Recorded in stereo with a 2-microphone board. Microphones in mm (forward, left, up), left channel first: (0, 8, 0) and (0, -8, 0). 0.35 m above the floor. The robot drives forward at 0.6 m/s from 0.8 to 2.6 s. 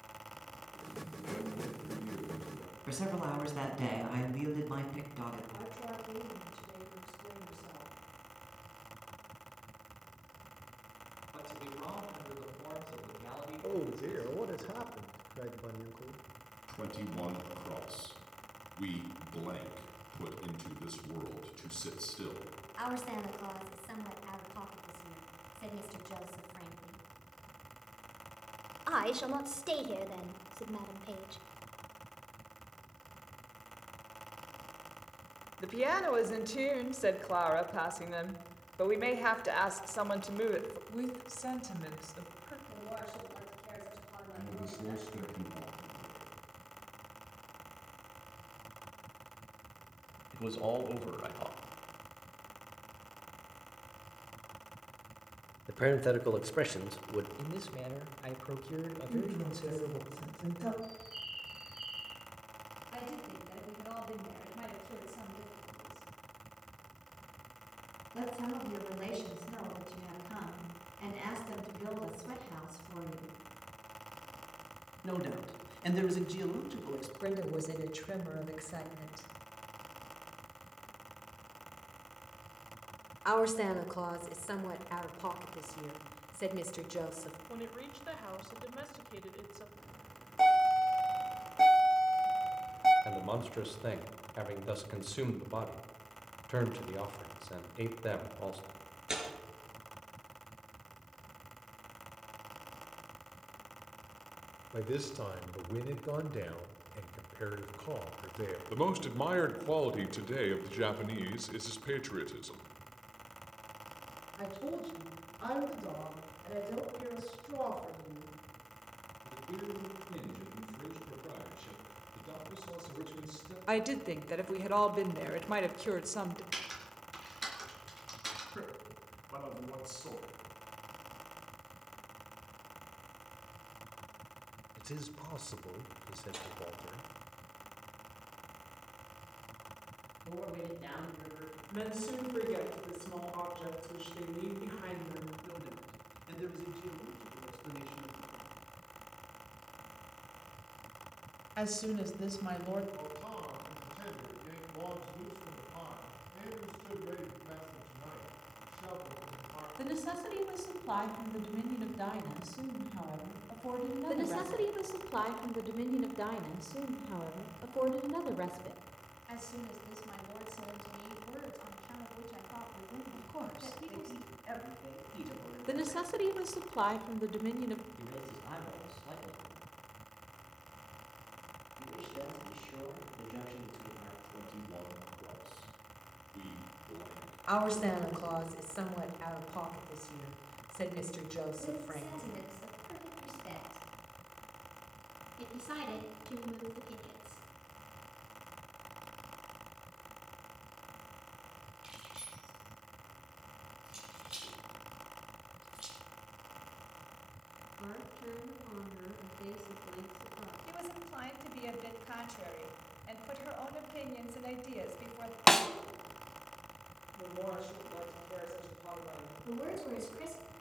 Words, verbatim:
For several hours that day, I wielded my pick doggedly. I tried leaving today to explain yourself. But to be wrong under the forms of legality... Oh dear, what has happened? Cried Bunyuncle. Twenty-one across. We blank put into this world to sit still. Our Santa Claus is somewhat out of pocket this year, said Mister Joseph frankly. I shall not stay here then, said Madame Page. The piano is in tune, said Clara, passing them, but we may have to ask someone to move it. F- With sentiments of purpose. The war shouldn't let the carriage upon my and with a slow step he walked away. It was all over, I thought. The parenthetical expressions would... In this manner, I procured a very considerable sentence. I do think that if we had all been there, it might have cured some difficulties. Let some of your relations know that you have come, and ask them to build a sweat house for you. No doubt. And there is a geological expression. Brenda was in a tremor of excitement. Our Santa Claus is somewhat out of pocket this year, said Mister Joseph. When it reached the house, it domesticated itself. And the monstrous thing, having thus consumed the body, turned to the offerings and ate them also. By this time, the wind had gone down and comparative calm prevailed. The most admired quality today of the Japanese is his patriotism. I told you, I'm the dog, and I don't care a straw for you. With a queer little twinge of infringed proprietorship, the doctor saw Sir Richmond step... I did think that if we had all been there, it might have cured some... Di- but of what sort? It is possible, he said to Walter. Or weighted down the river. Men soon forget the small objects which they leave behind them, no doubt, and there is a geological explanation of the problem. As soon as this, my lord... Well, Tom and the tender yanked logs loose from the pond. Andrew stood ready to pass them tonight. The shovel was in the park. The necessity of a supply from the dominion of Dinah soon, however, afforded another The necessity respite. of a supply from the dominion of Dinah soon, however, afforded another respite. As soon as this, my lord said to me words on account of which I thought were written. Of course, that people eat everything eatable. The necessity of a supply from the dominion of... He raised his eyebrows slightly. You wish then to be sure of the junction between our twenty-one across. We blank. Our Santa Claus is somewhat out of pocket this year, said Mister Joseph frankly. Sentiments of perfect respect. It decided to remove the pickets. Art turned upon her a face of blank surprise. She was inclined to be a bit contrary, and put her own opinions and ideas before the... The more I shouldn't like to care such a part about it. The words were as crisp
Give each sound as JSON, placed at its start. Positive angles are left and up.
{"t": 1.2, "sound": "a man speaking", "side_deg": -25, "distance_m": 3.5}
{"t": 2.9, "sound": "a man speaking", "side_deg": -10, "distance_m": 3.0}
{"t": 5.5, "sound": "a woman speaking", "side_deg": 25, "distance_m": 9.5}
{"t": 11.3, "sound": "a man speaking", "side_deg": 25, "distance_m": 4.5}
{"t": 13.6, "sound": "a man speaking", "side_deg": 10, "distance_m": 0.9}
{"t": 16.7, "sound": "a man speaking", "side_deg": 60, "distance_m": 3.0}
{"t": 22.8, "sound": "a woman speaking", "side_deg": 5, "distance_m": 2.5}
{"t": 28.9, "sound": "a woman speaking", "side_deg": -30, "distance_m": 1.0}
{"t": 35.6, "sound": "a woman speaking", "side_deg": 15, "distance_m": 1.0}
{"t": 40.9, "sound": "a woman speaking", "side_deg": 10, "distance_m": 1.8}
{"t": 42.7, "sound": "a woman speaking", "side_deg": 20, "distance_m": 7.5}
{"t": 44.3, "sound": "a man speaking", "side_deg": 15, "distance_m": 6.0}
{"t": 50.3, "sound": "a man speaking", "side_deg": 50, "distance_m": 1.4}
{"t": 55.7, "sound": "a man speaking", "side_deg": 20, "distance_m": 0.8}
{"t": 57.4, "sound": "a man speaking", "side_deg": 40, "distance_m": 1.1}
{"t": 59.1, "sound": "a woman speaking", "side_deg": -35, "distance_m": 7.5}
{"t": 60.8, "sound": "a bird", "side_deg": -30, "distance_m": 8.5}
{"t": 62.9, "sound": "a woman speaking", "side_deg": -5, "distance_m": 6.5}
{"t": 68.1, "sound": "a woman speaking", "side_deg": -55, "distance_m": 8.5}
{"t": 75.0, "sound": "a man speaking", "side_deg": -5, "distance_m": 2.5}
{"t": 77.2, "sound": "a woman speaking", "side_deg": 5, "distance_m": 2.0}
{"t": 83.2, "sound": "a woman speaking", "side_deg": 20, "distance_m": 1.1}
{"t": 87.5, "sound": "a woman speaking", "side_deg": -35, "distance_m": 1.1}
{"t": 89.8, "sound": "a bell", "side_deg": 15, "distance_m": 5.5}
{"t": 93.0, "sound": "a man speaking", "side_deg": -10, "distance_m": 1.3}
{"t": 99.1, "sound": "tearing paper", "side_deg": -35, "distance_m": 4.0}
{"t": 104.7, "sound": "a man speaking", "side_deg": -10, "distance_m": 0.9}
{"t": 108.7, "sound": "a man speaking", "side_deg": 15, "distance_m": 0.9}
{"t": 114.4, "sound": "a woman speaking", "side_deg": -10, "distance_m": 5.5}
{"t": 119.2, "sound": "a man speaking", "side_deg": -55, "distance_m": 6.5}
{"t": 123.7, "sound": "a woman speaking", "side_deg": -25, "distance_m": 0.8}
{"t": 126.5, "sound": "typing on a keyboard", "side_deg": -10, "distance_m": 4.5}
{"t": 128.6, "sound": "a man speaking", "side_deg": -30, "distance_m": 4.5}
{"t": 134.8, "sound": "a man speaking", "side_deg": 30, "distance_m": 1.0}
{"t": 136.3, "sound": "tearing paper", "side_deg": -50, "distance_m": 9.5}
{"t": 140.2, "sound": "a man speaking", "side_deg": -20, "distance_m": 5.5}
{"t": 141.7, "sound": "a woman speaking", "side_deg": 50, "distance_m": 5.5}
{"t": 145.4, "sound": "a man speaking", "side_deg": -70, "distance_m": 3.0}
{"t": 151.6, "sound": "a woman speaking", "side_deg": 20, "distance_m": 1.5}
{"t": 152.9, "sound": "a man speaking", "side_deg": -45, "distance_m": 3.0}
{"t": 159.8, "sound": "a woman speaking", "side_deg": 0, "distance_m": 3.0}
{"t": 164.1, "sound": "a woman speaking", "side_deg": 10, "distance_m": 1.1}
{"t": 169.3, "sound": "a woman speaking", "side_deg": 45, "distance_m": 3.0}
{"t": 173.1, "sound": "a man speaking", "side_deg": 60, "distance_m": 3.0}
{"t": 175.7, "sound": "a woman speaking", "side_deg": -10, "distance_m": 0.9}
{"t": 178.0, "sound": "a man speaking", "side_deg": 40, "distance_m": 3.0}
{"t": 181.8, "sound": "a man speaking", "side_deg": 30, "distance_m": 7.5}
{"t": 184.2, "sound": "a man speaking", "side_deg": -45, "distance_m": 10.0}
{"t": 187.5, "sound": "a woman speaking", "side_deg": 45, "distance_m": 2.0}
{"t": 191.6, "sound": "a woman speaking", "side_deg": 25, "distance_m": 8.0}
{"t": 195.4, "sound": "a woman speaking", "side_deg": -55, "distance_m": 4.5}
{"t": 201.8, "sound": "keys jangling", "side_deg": -40, "distance_m": 6.5}
{"t": 207.8, "sound": "a woman speaking", "side_deg": -60, "distance_m": 4.0}
{"t": 210.7, "sound": "a woman speaking", "side_deg": 15, "distance_m": 1.5}
{"t": 215.5, "sound": "a snare drum", "side_deg": 25, "distance_m": 0.7}
{"t": 217.2, "sound": "a woman speaking", "side_deg": 0, "distance_m": 9.0}
{"t": 219.4, "sound": "a woman speaking", "side_deg": -10, "distance_m": 4.0}